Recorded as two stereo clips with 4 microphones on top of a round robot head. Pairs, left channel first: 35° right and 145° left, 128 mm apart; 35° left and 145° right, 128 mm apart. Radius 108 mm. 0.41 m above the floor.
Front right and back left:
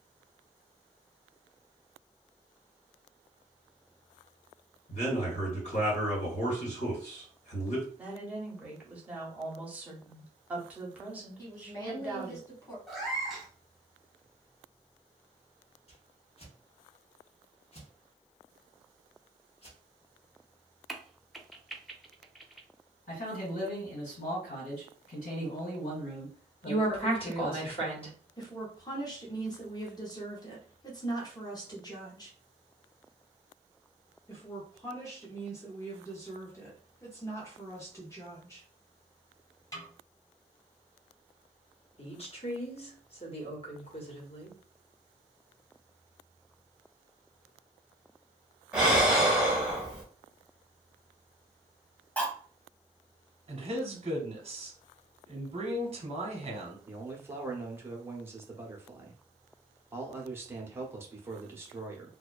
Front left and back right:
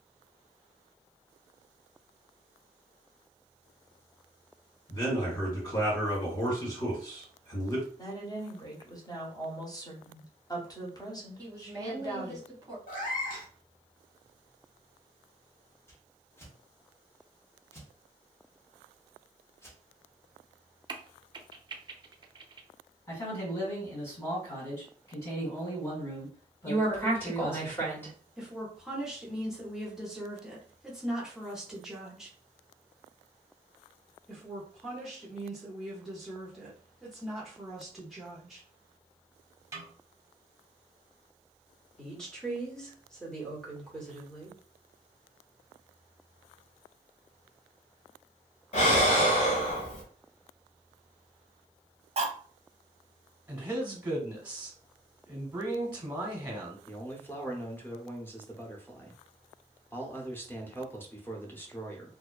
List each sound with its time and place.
4.9 s a man speaking: 20° right, 2.0 m
8.0 s a woman speaking: 70° left, 1.0 m
11.4 s a woman speaking: 95° right, 1.5 m
12.9 s a cat meowing: 50° left, 0.7 m
15.9 s a whoosh: 30° right, 1.0 m
20.9 s a crack: 130° right, 0.6 m
23.1 s a man speaking: 20° right, 1.9 m
26.6 s a woman speaking: 30° right, 1.6 m
28.4 s a woman speaking: 60° right, 1.0 m
34.3 s a woman speaking: 55° right, 0.9 m
39.7 s a snare drum: 90° right, 1.2 m
42.0 s a woman speaking: 45° right, 1.2 m
48.7 s breathing: 60° left, 1.0 m
52.2 s cutlery clinking: 115° right, 0.8 m
53.5 s a man speaking: 145° left, 1.0 m
56.9 s a man speaking: 95° left, 0.9 m